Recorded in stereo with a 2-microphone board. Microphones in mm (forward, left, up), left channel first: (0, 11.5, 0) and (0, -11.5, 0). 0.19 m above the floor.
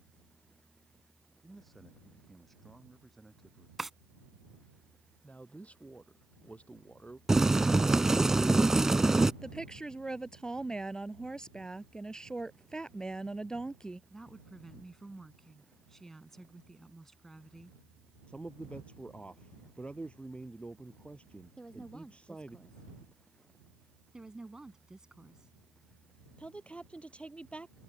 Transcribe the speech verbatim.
In the Senate, he became a strong representative of... Now this water was the water... The pictures were of a tall man on horseback and a short, fat man on a donkey. That would prevent me from working, she answered with the utmost gravity. Some of the bets were off, but others remained an open question. There was no want of discourse. There was no want of discourse. Tell the captain to take me back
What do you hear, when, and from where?
1.4 s a man speaking: 10° left (ahead or behind)
3.8 s a drawer: 10° right (ahead or behind)
5.2 s a man speaking: 80° left
7.3 s boiling: 25° right (ahead or behind)
9.4 s a woman speaking: 35° left (ahead or behind)
14.1 s a woman speaking: 15° left (ahead or behind)
18.3 s a man speaking: 60° left (ahead or behind)
21.6 s a woman speaking: 35° left (ahead or behind)
24.1 s a woman speaking: 35° right (ahead or behind)
26.4 s a woman speaking: 60° left (ahead or behind)